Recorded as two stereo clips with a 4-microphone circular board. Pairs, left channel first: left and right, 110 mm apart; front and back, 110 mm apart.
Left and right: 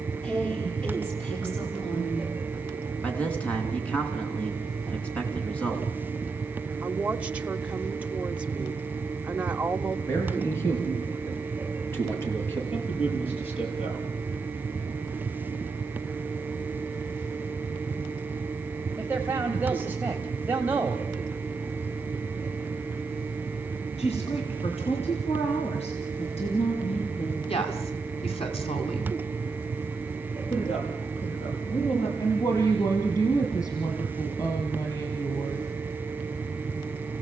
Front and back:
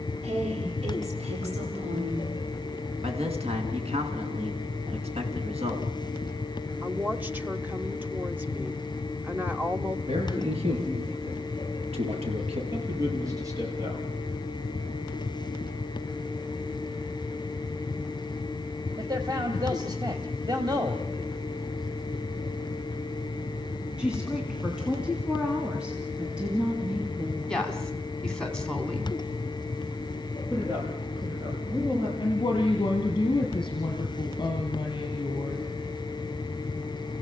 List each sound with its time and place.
0.2 s a woman speaking: 165° left, 8.5 m
3.0 s a man speaking: 170° left, 4 m
6.8 s a woman speaking: 140° right, 0.9 m
10.1 s a man speaking: 160° left, 6 m
12.7 s a man speaking: 120° left, 6 m
19.0 s a man speaking: 155° right, 1.7 m
24.0 s a woman speaking: 100° left, 3 m
27.5 s a woman speaking: 80° left, 3 m
30.5 s a woman speaking: 110° left, 8.5 m
32.2 s a woman speaking: 40° left, 2.5 m